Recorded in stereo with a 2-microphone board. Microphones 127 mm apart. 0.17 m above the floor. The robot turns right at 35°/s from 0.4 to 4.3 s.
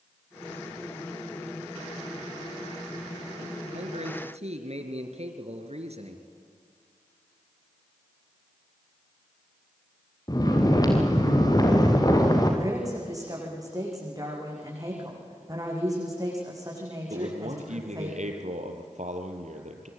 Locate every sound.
3.7 s a man speaking: 60° right (ahead or behind), 3 m
10.3 s snoring: 30° left (ahead or behind), 4.5 m
12.6 s a woman speaking: 25° right (ahead or behind), 9.5 m
17.1 s a man speaking: 75° right (ahead or behind), 3.5 m